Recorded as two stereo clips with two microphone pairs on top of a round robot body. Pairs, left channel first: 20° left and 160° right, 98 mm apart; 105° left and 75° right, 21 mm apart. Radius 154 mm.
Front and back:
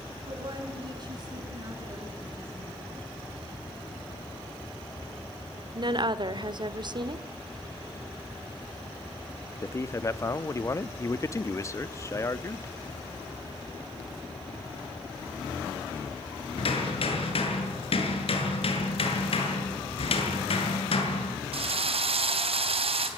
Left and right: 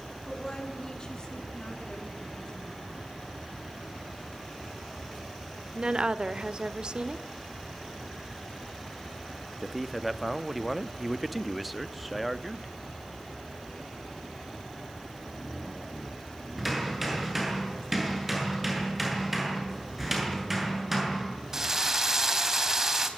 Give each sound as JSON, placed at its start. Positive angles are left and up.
{"t": 0.3, "sound": "a woman speaking", "azimuth_deg": 160, "distance_m": 7.5}
{"t": 5.8, "sound": "a woman speaking", "azimuth_deg": -120, "distance_m": 1.7}
{"t": 9.6, "sound": "a man speaking", "azimuth_deg": 20, "distance_m": 1.2}
{"t": 16.6, "sound": "hammering", "azimuth_deg": 5, "distance_m": 6.5}
{"t": 21.5, "sound": "a drill", "azimuth_deg": -145, "distance_m": 3.0}